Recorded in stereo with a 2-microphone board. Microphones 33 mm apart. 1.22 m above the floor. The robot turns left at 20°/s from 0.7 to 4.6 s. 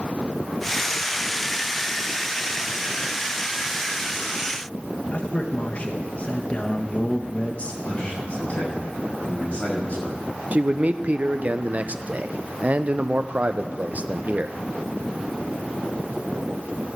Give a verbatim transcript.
Cuthbert Marshall sat down on the old red slush. She would meet Peter again the next day, and in a more private place than here.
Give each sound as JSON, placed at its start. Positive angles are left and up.
{"t": 5.1, "sound": "a man speaking", "side_deg": 35, "distance_m": 0.9}
{"t": 7.8, "sound": "a man speaking", "side_deg": 45, "distance_m": 5.5}
{"t": 10.5, "sound": "a man speaking", "side_deg": -40, "distance_m": 0.5}